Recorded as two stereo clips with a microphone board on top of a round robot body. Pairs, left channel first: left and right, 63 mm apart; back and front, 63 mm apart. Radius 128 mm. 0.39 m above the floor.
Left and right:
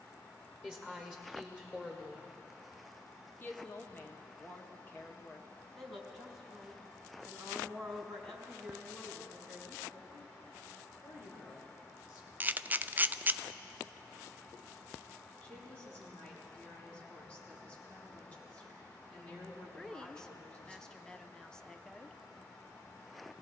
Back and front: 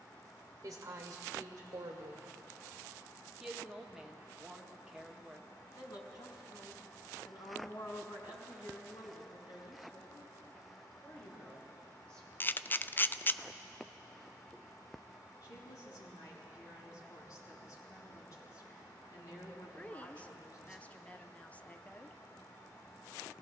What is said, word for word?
His eyes twinged horribly. He is an old man, worn from care and work. They look healthy, and are moreover every year older than their youth. Where are you going? Shameless as a knight appeared his horse that was Colonel Winchester, and nearly were the body of Master Meadow Mouse echoed.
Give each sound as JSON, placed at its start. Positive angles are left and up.
{"t": 0.6, "sound": "a woman speaking", "azimuth_deg": 25, "distance_m": 1.7}
{"t": 3.4, "sound": "a woman speaking", "azimuth_deg": 80, "distance_m": 1.5}
{"t": 5.8, "sound": "a woman speaking", "azimuth_deg": 180, "distance_m": 4.5}
{"t": 11.0, "sound": "a woman speaking", "azimuth_deg": 110, "distance_m": 7.5}
{"t": 12.4, "sound": "a camera shutter", "azimuth_deg": -135, "distance_m": 0.5}
{"t": 15.4, "sound": "a woman speaking", "azimuth_deg": 155, "distance_m": 5.0}
{"t": 19.8, "sound": "a woman speaking", "azimuth_deg": 155, "distance_m": 0.8}